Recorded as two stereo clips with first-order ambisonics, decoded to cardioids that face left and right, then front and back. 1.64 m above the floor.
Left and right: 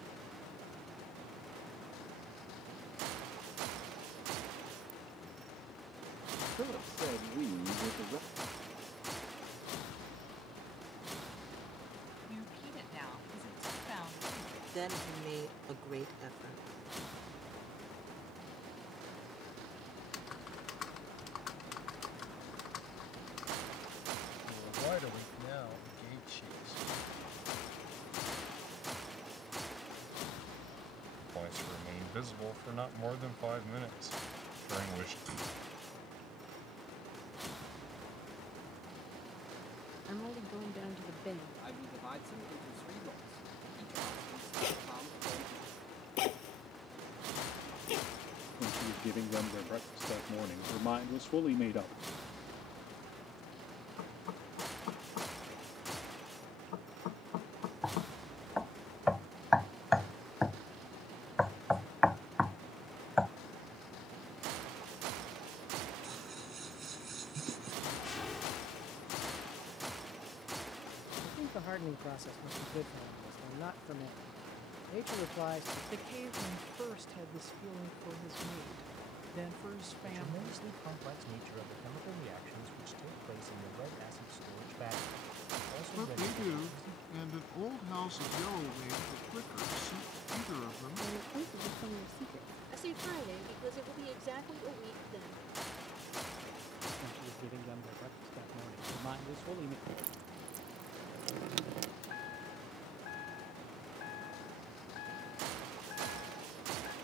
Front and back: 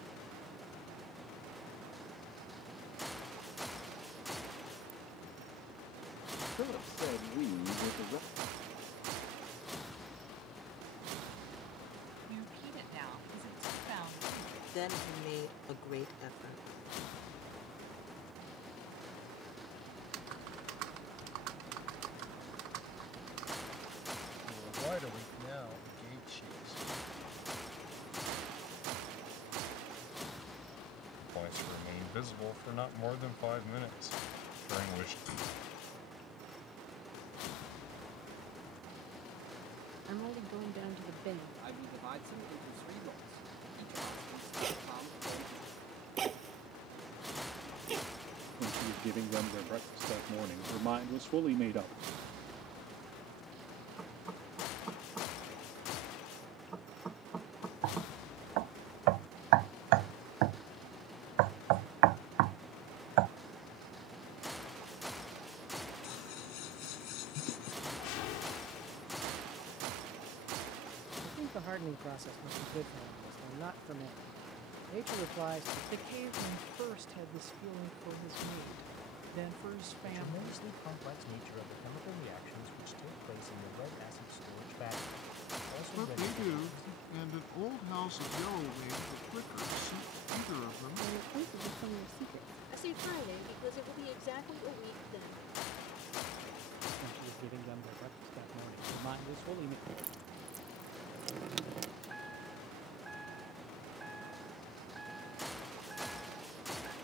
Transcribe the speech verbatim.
Could have said we with the rest. You repeat it now, because it's found. Then he made a great effort. We're wide awake now, the gate shakes. Points remain visible for not more than five minutes, during which I'm only going down to the bay. I will divide them into three lots. Each house is found when she was giving them their breakfast that morning, her mind was fully made up. The hardening process must be good for animals, though not for men. Nature replies, the caveman first had this feeling for his mate, then for his family. The tremendously complex nature of the chemical reactions which take place in the lead acid storage battery. What they do, and an old house of yellow waves or flicker suits either of them. And it places with some of your secrets. I say Friday because it will be exactly a week then. When she was giving them their breakfast that morning, her mind was fully made up.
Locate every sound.
4.9 s a ringtone: 120° right
6.6 s a woman speaking: 25° right
12.3 s a woman speaking: 175° left
14.7 s a woman speaking: 20° right
20.0 s typing on a keyboard: 150° left
24.5 s a man speaking: 85° left
31.2 s a man speaking: 25° right
35.2 s a door slam: 20° right
40.1 s a woman speaking: 175° left
41.6 s a man speaking: 175° left
44.6 s a zipper: 115° left
48.6 s a man speaking: 140° left
54.0 s knocking: 105° left
57.8 s knocking: 175° left
66.0 s scissors: 25° right
67.8 s a whoosh: 15° left
71.2 s a man speaking: 130° left
75.9 s a woman speaking: 165° right
80.0 s a man speaking: 35° right
86.0 s a man speaking: 30° left
91.0 s a woman speaking: 165° right
92.7 s a woman speaking: 25° right
97.0 s a man speaking: 155° right
99.9 s dripping: 115° right
102.0 s a chime: 100° left